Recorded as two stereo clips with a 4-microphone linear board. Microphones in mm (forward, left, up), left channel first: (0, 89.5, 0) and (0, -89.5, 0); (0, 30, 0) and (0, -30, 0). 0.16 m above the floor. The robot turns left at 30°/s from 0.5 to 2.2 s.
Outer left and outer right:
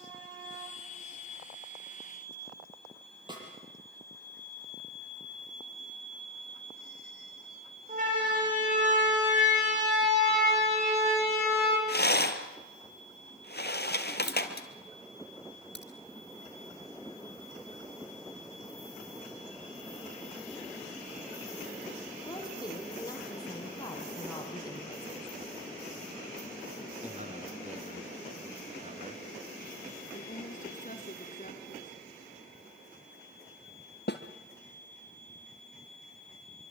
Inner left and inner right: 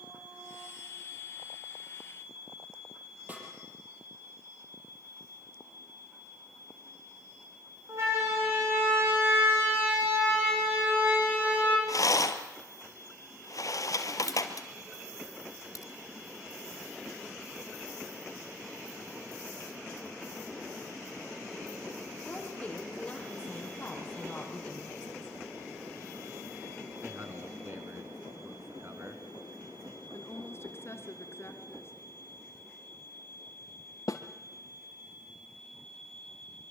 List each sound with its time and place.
3.3 s a snare drum: 25° right (ahead or behind), 6 m
7.9 s a siren: 50° right (ahead or behind), 10 m; by 11.8 s 35° right (ahead or behind), 7.5 m
11.9 s a rattle: 65° left (ahead or behind), 1.8 m
15.8 s a crack: 65° left (ahead or behind), 3 m
22.3 s a woman speaking: 20° left (ahead or behind), 5.5 m
27.0 s a man speaking: 40° right (ahead or behind), 1.6 m
30.1 s a woman speaking: 45° left (ahead or behind), 2.5 m
34.1 s a snare drum: 70° left (ahead or behind), 1.7 m